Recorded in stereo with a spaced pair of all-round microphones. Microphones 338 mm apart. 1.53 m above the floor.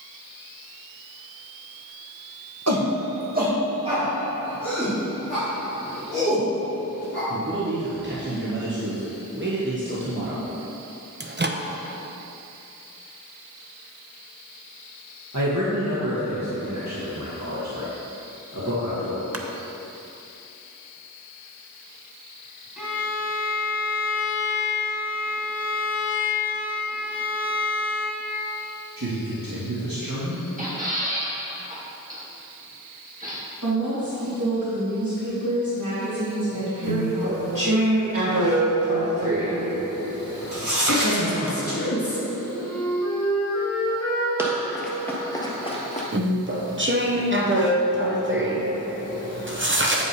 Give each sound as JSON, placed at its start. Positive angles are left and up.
{"t": 2.7, "sound": "a shout", "side_deg": -50, "distance_m": 1.3}
{"t": 7.3, "sound": "a man speaking", "side_deg": -35, "distance_m": 1.0}
{"t": 11.2, "sound": "a microwave", "side_deg": -30, "distance_m": 0.5}
{"t": 15.3, "sound": "a man speaking", "side_deg": -50, "distance_m": 1.4}
{"t": 19.3, "sound": "crushing", "side_deg": -45, "distance_m": 0.6}
{"t": 22.8, "sound": "a violin", "side_deg": 0, "distance_m": 2.0}
{"t": 29.0, "sound": "a man speaking", "side_deg": -70, "distance_m": 1.7}
{"t": 30.6, "sound": "a squeak", "side_deg": -25, "distance_m": 1.9}
{"t": 33.6, "sound": "a woman speaking", "side_deg": -55, "distance_m": 2.5}
{"t": 36.8, "sound": "chewing", "side_deg": -65, "distance_m": 2.0}
{"t": 40.9, "sound": "a woman speaking", "side_deg": 40, "distance_m": 2.0}
{"t": 42.5, "sound": "a flute", "side_deg": 45, "distance_m": 2.5}
{"t": 44.4, "sound": "running footsteps", "side_deg": -5, "distance_m": 1.6}
{"t": 46.1, "sound": "chewing", "side_deg": -35, "distance_m": 0.8}